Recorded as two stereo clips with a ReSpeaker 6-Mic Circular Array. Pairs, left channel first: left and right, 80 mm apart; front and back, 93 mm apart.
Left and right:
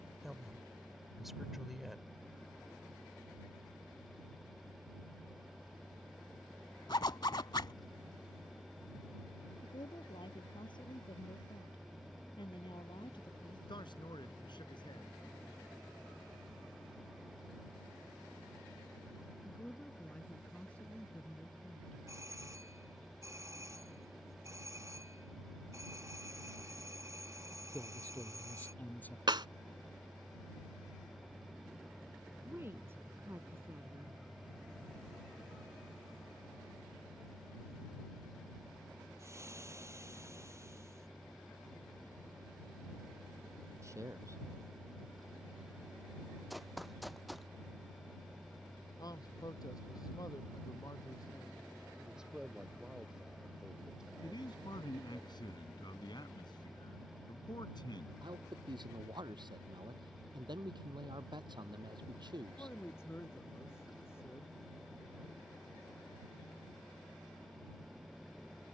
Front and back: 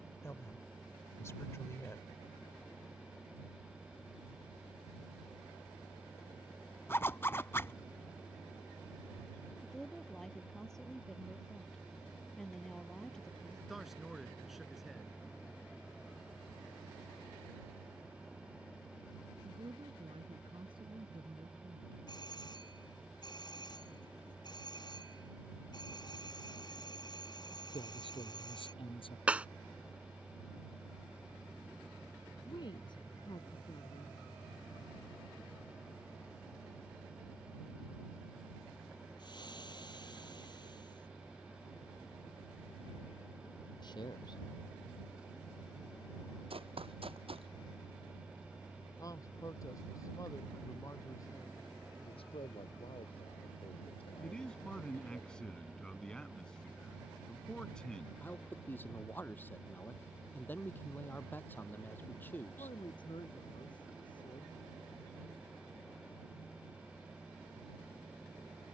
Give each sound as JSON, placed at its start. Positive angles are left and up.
{"t": 0.2, "sound": "a woman speaking", "azimuth_deg": -5}
{"t": 6.9, "sound": "a zipper", "azimuth_deg": 65}
{"t": 9.6, "sound": "a woman speaking", "azimuth_deg": 85}
{"t": 13.7, "sound": "a man speaking", "azimuth_deg": 95}
{"t": 19.4, "sound": "a woman speaking", "azimuth_deg": 160}
{"t": 22.1, "sound": "a doorbell", "azimuth_deg": -40}
{"t": 27.7, "sound": "a man speaking", "azimuth_deg": 20}
{"t": 29.3, "sound": "breaking glass", "azimuth_deg": -105}
{"t": 32.5, "sound": "a woman speaking", "azimuth_deg": -30}
{"t": 39.2, "sound": "frying", "azimuth_deg": -35}
{"t": 43.8, "sound": "a man speaking", "azimuth_deg": -40}
{"t": 46.5, "sound": "running footsteps", "azimuth_deg": 180}
{"t": 49.0, "sound": "a man speaking", "azimuth_deg": 55}
{"t": 52.1, "sound": "a man speaking", "azimuth_deg": -10}
{"t": 54.2, "sound": "a man speaking", "azimuth_deg": 80}
{"t": 58.2, "sound": "a man speaking", "azimuth_deg": -70}
{"t": 62.4, "sound": "a man speaking", "azimuth_deg": 30}